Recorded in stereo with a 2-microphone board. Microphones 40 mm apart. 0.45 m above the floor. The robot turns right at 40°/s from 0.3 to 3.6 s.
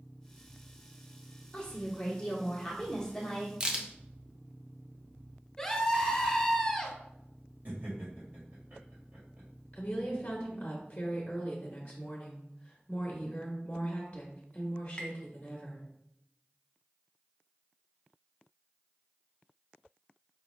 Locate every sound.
1.5 s a woman speaking: 20° left (ahead or behind), 1.0 m; by 3.5 s 5° left (ahead or behind), 1.0 m
3.6 s a crack: 25° right (ahead or behind), 0.6 m
5.6 s a scream: 10° left (ahead or behind), 1.3 m
7.7 s laughter: 50° right (ahead or behind), 2.0 m
9.7 s a woman speaking: 25° left (ahead or behind), 0.8 m
15.0 s tapping: 20° left (ahead or behind), 0.6 m